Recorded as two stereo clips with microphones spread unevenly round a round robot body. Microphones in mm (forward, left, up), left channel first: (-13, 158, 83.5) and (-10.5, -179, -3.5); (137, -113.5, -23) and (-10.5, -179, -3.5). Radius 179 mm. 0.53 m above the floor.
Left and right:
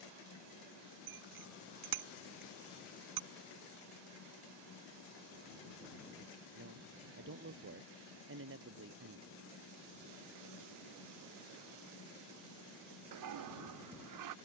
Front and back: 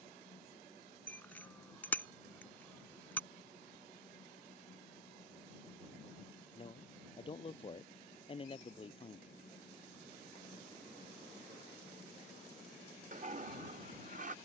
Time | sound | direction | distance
1.1 | a bicycle bell | 55° right | ?
6.5 | a man speaking | 30° right | ?
13.1 | a toilet flushing | 105° right | ?